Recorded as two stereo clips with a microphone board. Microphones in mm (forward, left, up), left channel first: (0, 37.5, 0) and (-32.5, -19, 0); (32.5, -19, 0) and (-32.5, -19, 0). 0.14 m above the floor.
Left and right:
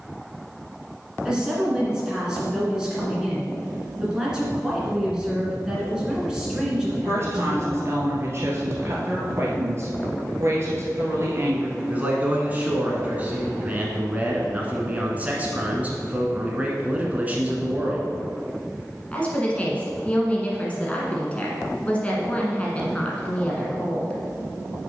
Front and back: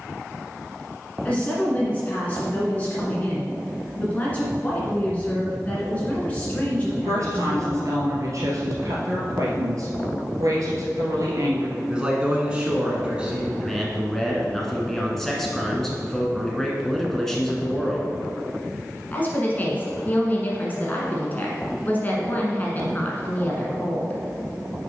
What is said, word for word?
As several minutes passed without news coming in, the planter quietly observed that it was rather strange at The first first. time since Eleanor had chosen to cut their acquaintance, Grace was thoroughly angry. It was like going ashore after a sea. A man who read of nothing beyond sex crimes could vote on the great political issues of the world. As for the taste, the only difference that I could detect was that one had been hot and the other cold.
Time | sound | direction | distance
1.2 | a woman speaking | 45° right | 1.9 m
6.8 | a woman speaking | 160° right | 2 m
11.9 | a man speaking | 130° right | 1.2 m
13.6 | a man speaking | 80° right | 1.4 m
19.1 | a woman speaking | 15° left | 1.6 m